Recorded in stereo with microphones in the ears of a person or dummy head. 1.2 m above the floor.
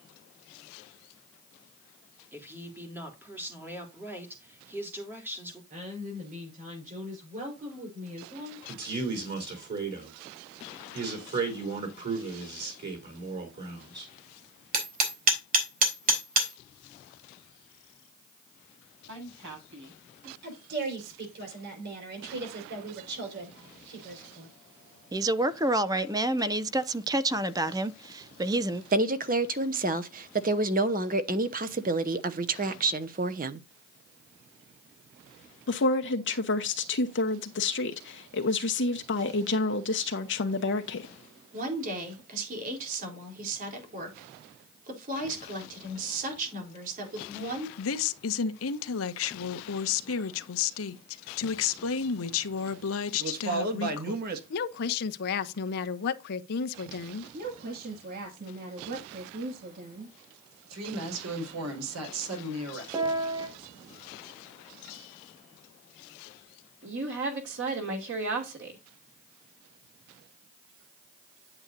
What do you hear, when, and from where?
2.3 s a woman speaking: 10° right (ahead or behind), 3 m
5.7 s a woman speaking: 45° right (ahead or behind), 5 m
8.7 s a man speaking: 55° right (ahead or behind), 3.5 m
14.7 s hammering: 50° right (ahead or behind), 4 m
19.1 s a woman speaking: 70° right (ahead or behind), 7.5 m
20.4 s a woman speaking: 60° right (ahead or behind), 5 m
25.1 s a woman speaking: 25° right (ahead or behind), 0.5 m
28.9 s a woman speaking: 45° right (ahead or behind), 0.7 m
35.7 s a woman speaking: 50° left (ahead or behind), 0.8 m
41.5 s a woman speaking: 45° right (ahead or behind), 4 m
47.8 s a woman speaking: 70° left (ahead or behind), 1.0 m
53.1 s a man speaking: 55° right (ahead or behind), 1.7 m
54.5 s a woman speaking: 60° left (ahead or behind), 1.0 m
57.3 s a woman speaking: 55° right (ahead or behind), 2 m
60.7 s a woman speaking: 85° right, 5 m
62.9 s a piano: 25° right (ahead or behind), 1.0 m
66.8 s a woman speaking: 65° right (ahead or behind), 2.5 m